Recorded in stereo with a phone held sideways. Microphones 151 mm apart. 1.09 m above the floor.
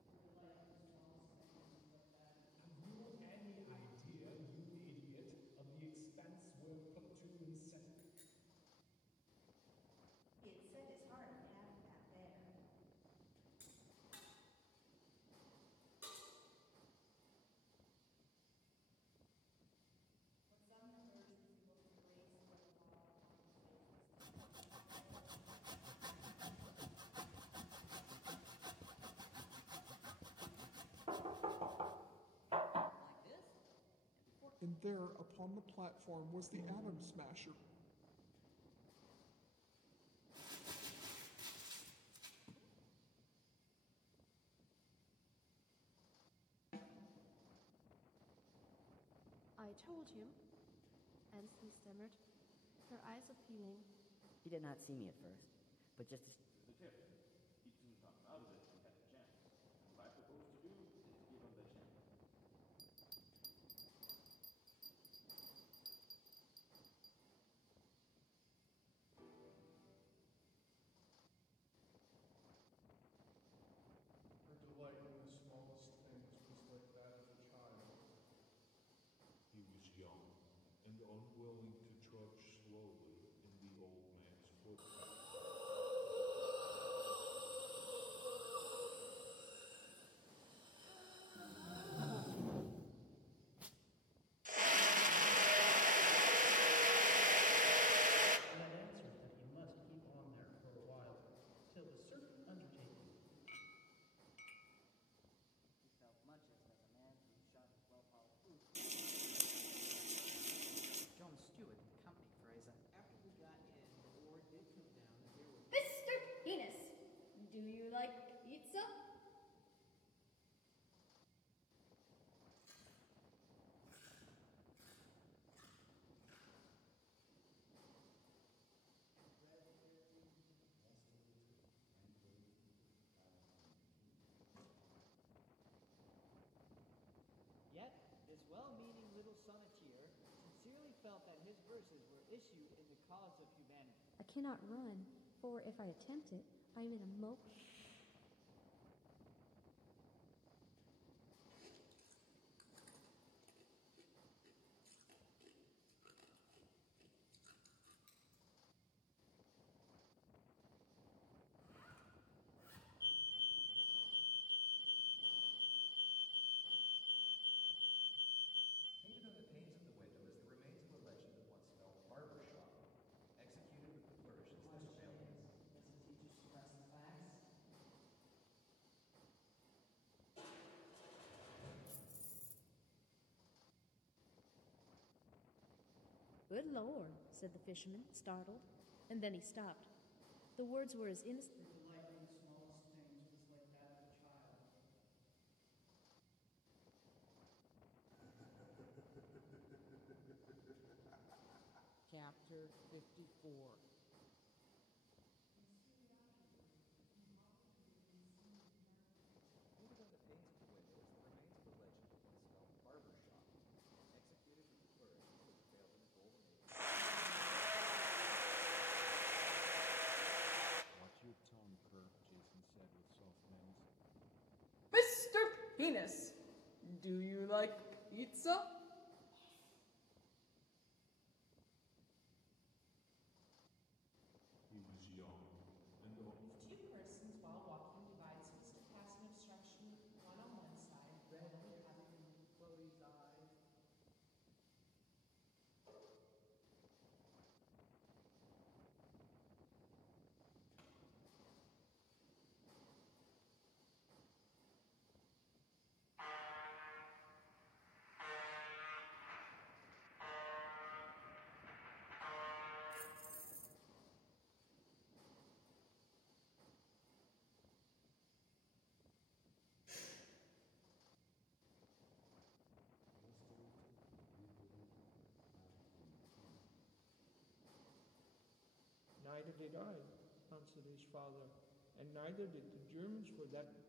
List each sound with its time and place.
0.1 s a man speaking: 60° right (ahead or behind), 7 m
2.6 s a man speaking: 50° left (ahead or behind), 4.5 m
8.0 s a bicycle bell: centre (ahead or behind), 4.5 m
10.4 s a woman speaking: 20° right (ahead or behind), 6.5 m
13.6 s a crack: 15° right (ahead or behind), 8 m
20.5 s a woman speaking: 55° right (ahead or behind), 6 m
24.2 s sawing: 30° right (ahead or behind), 0.8 m
31.1 s knocking: 40° right (ahead or behind), 0.5 m
33.0 s a man speaking: 80° left, 2 m
34.6 s a woman speaking: 50° right (ahead or behind), 0.6 m
36.5 s a snare drum: 60° right (ahead or behind), 9 m
40.3 s crumpling: 25° right (ahead or behind), 2 m
46.7 s a snare drum: 80° left, 2 m
49.6 s a woman speaking: 10° right (ahead or behind), 0.8 m
54.5 s a man speaking: 10° left (ahead or behind), 0.6 m
56.5 s a man speaking: 15° left (ahead or behind), 2.5 m
62.8 s a bell: 30° right (ahead or behind), 0.6 m
69.1 s a piano: 20° right (ahead or behind), 6.5 m
74.5 s a man speaking: 40° right (ahead or behind), 4.5 m
79.5 s a man speaking: 55° left (ahead or behind), 3 m
84.8 s a hiss: 30° right (ahead or behind), 1.7 m
91.3 s tape being pulled: 10° right (ahead or behind), 0.7 m
94.5 s a scream: 60° right (ahead or behind), 1.5 m
98.5 s a woman speaking: 65° left (ahead or behind), 4 m
103.5 s a clink: 50° left (ahead or behind), 0.8 m
105.8 s a man speaking: 25° left (ahead or behind), 2 m
108.8 s frying: 50° right (ahead or behind), 0.7 m
111.2 s a man speaking: 5° right (ahead or behind), 1.3 m
112.9 s a woman speaking: centre (ahead or behind), 3 m
115.7 s a shout: 55° left (ahead or behind), 1.0 m
122.6 s chewing: 15° left (ahead or behind), 10 m
129.1 s a woman speaking: 50° right (ahead or behind), 4 m
130.7 s a man speaking: 55° right (ahead or behind), 6 m
134.5 s a crack: 20° left (ahead or behind), 1.4 m
137.7 s a man speaking: 40° right (ahead or behind), 1.0 m
144.2 s a woman speaking: 30° left (ahead or behind), 0.6 m
147.5 s a hiss: 80° right, 8.5 m
151.5 s chewing: 75° right (ahead or behind), 2.0 m
158.1 s scissors: 5° left (ahead or behind), 6.5 m
161.6 s a zipper: 15° left (ahead or behind), 4.5 m
163.0 s a fire alarm: 20° right (ahead or behind), 1.7 m
169.0 s a man speaking: 5° right (ahead or behind), 6 m
174.4 s a woman speaking: 20° left (ahead or behind), 7.5 m
180.4 s crushing: 40° left (ahead or behind), 5 m
181.9 s keys jangling: 25° left (ahead or behind), 0.7 m
186.5 s a woman speaking: 60° left (ahead or behind), 0.5 m
191.6 s a man speaking: 90° right, 8.5 m
198.1 s laughter: 20° left (ahead or behind), 2.5 m
202.1 s a woman speaking: 30° left (ahead or behind), 0.6 m
205.5 s a woman speaking: 90° right, 9 m
209.8 s a man speaking: 25° left (ahead or behind), 1.9 m
216.7 s a scream: 15° right (ahead or behind), 0.6 m
220.9 s a man speaking: 40° left (ahead or behind), 0.7 m
224.9 s a shout: 20° left (ahead or behind), 0.6 m
229.3 s whispering: 30° right (ahead or behind), 8 m
234.7 s a man speaking: 30° left (ahead or behind), 4 m
236.4 s a woman speaking: 40° right (ahead or behind), 5 m
241.1 s a woman speaking: 20° right (ahead or behind), 2 m
245.9 s tapping: 40° right (ahead or behind), 5 m
250.8 s a pop: 10° left (ahead or behind), 6 m
256.2 s a buzzer: 10° right (ahead or behind), 8 m
262.9 s keys jangling: 75° right (ahead or behind), 0.7 m
269.9 s breathing: 75° left (ahead or behind), 3 m
273.1 s a man speaking: 35° left (ahead or behind), 2.5 m
279.2 s a woman speaking: 45° right (ahead or behind), 1.2 m